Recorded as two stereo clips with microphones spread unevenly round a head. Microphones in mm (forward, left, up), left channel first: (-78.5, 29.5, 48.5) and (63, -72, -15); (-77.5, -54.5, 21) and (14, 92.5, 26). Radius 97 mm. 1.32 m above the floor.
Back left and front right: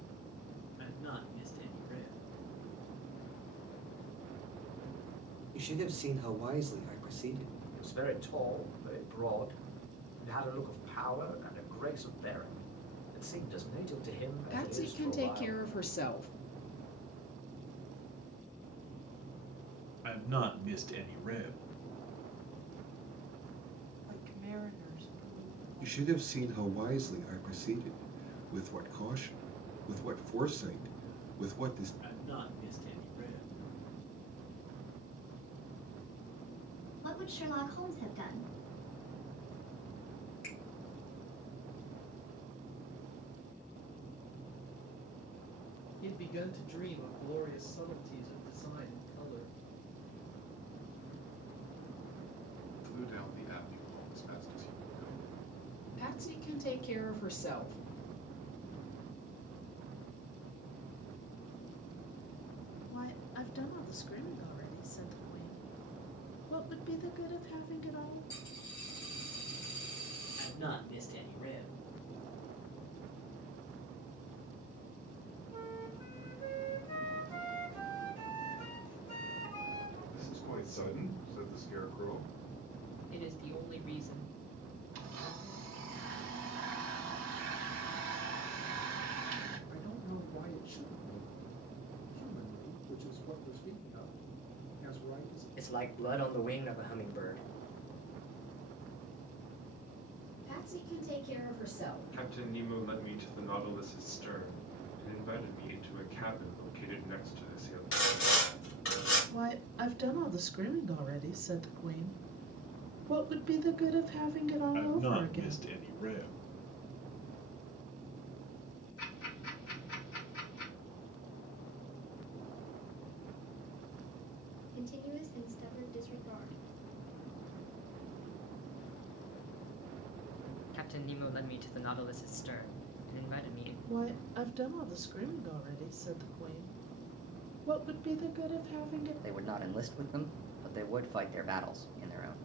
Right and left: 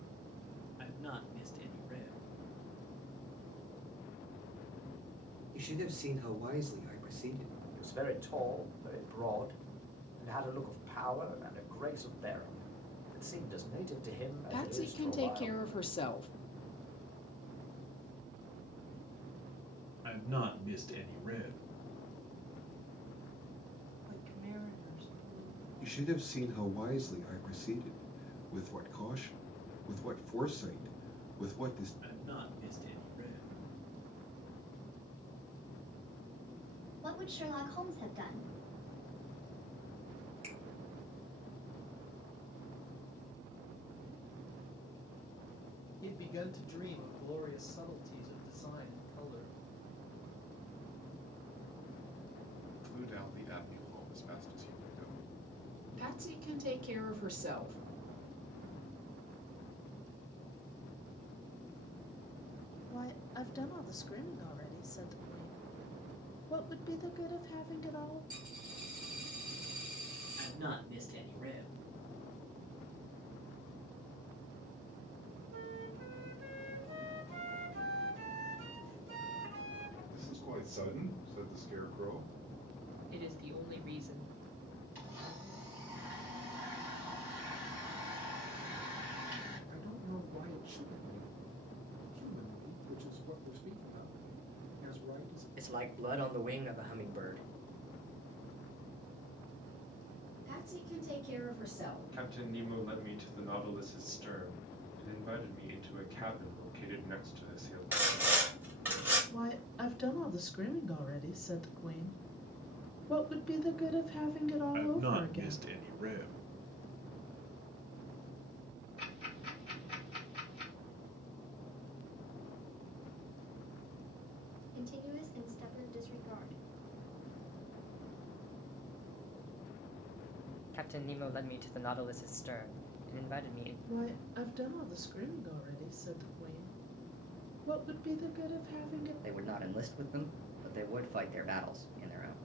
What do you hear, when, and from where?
0.8 s a man speaking: 145° left, 1.7 m
5.5 s a man speaking: 10° left, 1.2 m
7.8 s a man speaking: 135° left, 1.8 m
14.5 s a woman speaking: 175° right, 0.7 m
20.0 s a man speaking: 10° right, 1.5 m
24.1 s a woman speaking: straight ahead, 1.5 m
25.8 s a man speaking: 30° right, 1.2 m
32.0 s a man speaking: 95° left, 3.5 m
37.0 s a woman speaking: 120° left, 4 m
40.4 s a finger snap: 110° left, 4 m
46.0 s a man speaking: 165° left, 1.0 m
52.8 s a man speaking: 130° left, 2.5 m
56.0 s a woman speaking: 95° left, 1.6 m
62.9 s a woman speaking: 170° left, 0.8 m
68.3 s a dropped coin: 120° left, 4 m
70.4 s a man speaking: 95° left, 3 m
75.5 s a flute: 75° left, 1.6 m
80.1 s a man speaking: 110° left, 2.0 m
83.1 s a woman speaking: 90° left, 1.5 m
85.0 s a blender: 15° right, 1.5 m
89.7 s a man speaking: 100° left, 2.5 m
95.6 s a man speaking: 95° left, 1.4 m
100.5 s a woman speaking: 95° left, 3 m
102.1 s a man speaking: 125° left, 3.5 m
107.9 s sawing: 135° left, 1.8 m
109.3 s a woman speaking: 35° right, 1.2 m
114.7 s a man speaking: 90° left, 0.8 m
119.0 s ticking: 120° left, 4 m
124.7 s a woman speaking: 95° left, 2.5 m
130.7 s a man speaking: 165° left, 0.6 m
133.9 s a woman speaking: 15° left, 0.9 m
139.2 s a man speaking: 15° left, 0.8 m